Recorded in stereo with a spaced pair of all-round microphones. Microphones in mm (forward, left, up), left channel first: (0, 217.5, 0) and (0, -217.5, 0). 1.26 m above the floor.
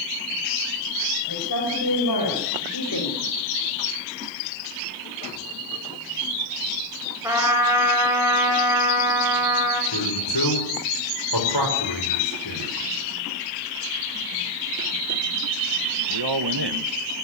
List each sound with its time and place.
1.3 s a woman speaking: 55° left (ahead or behind), 6 m
7.2 s a trumpet: 5° right (ahead or behind), 7 m
9.9 s a man speaking: 65° left (ahead or behind), 5.5 m
16.1 s a man speaking: 65° right (ahead or behind), 1.5 m